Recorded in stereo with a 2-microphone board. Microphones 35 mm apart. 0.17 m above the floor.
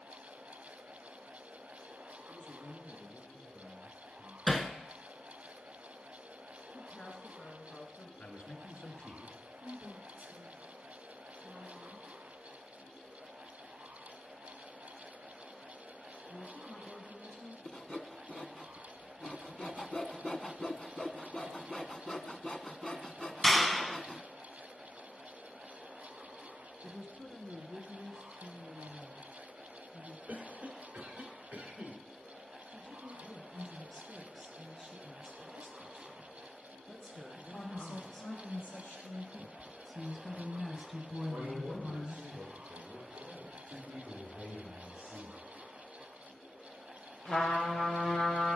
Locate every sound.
2.3 s a man speaking: 55° left (ahead or behind), 2.5 m; by 4.4 s 20° left (ahead or behind), 2.5 m
4.5 s hammering: 10° left (ahead or behind), 0.9 m
6.7 s a woman speaking: 55° left (ahead or behind), 2.5 m
8.2 s a man speaking: 55° left (ahead or behind), 2 m
9.6 s a woman speaking: 55° right (ahead or behind), 3.5 m
16.3 s a woman speaking: 50° left (ahead or behind), 3 m
17.6 s sawing: 30° left (ahead or behind), 0.8 m
23.4 s a clap: 10° left (ahead or behind), 0.8 m
26.8 s a woman speaking: 10° left (ahead or behind), 1.7 m
30.3 s a cough: 50° right (ahead or behind), 2.5 m
32.7 s a woman speaking: 10° left (ahead or behind), 3 m
37.4 s a woman speaking: 75° left (ahead or behind), 4.5 m
39.3 s a woman speaking: 10° right (ahead or behind), 1.7 m
41.3 s a man speaking: 30° right (ahead or behind), 7.5 m
43.7 s a man speaking: 50° right (ahead or behind), 6.5 m
47.2 s a trumpet: 40° left (ahead or behind), 3.5 m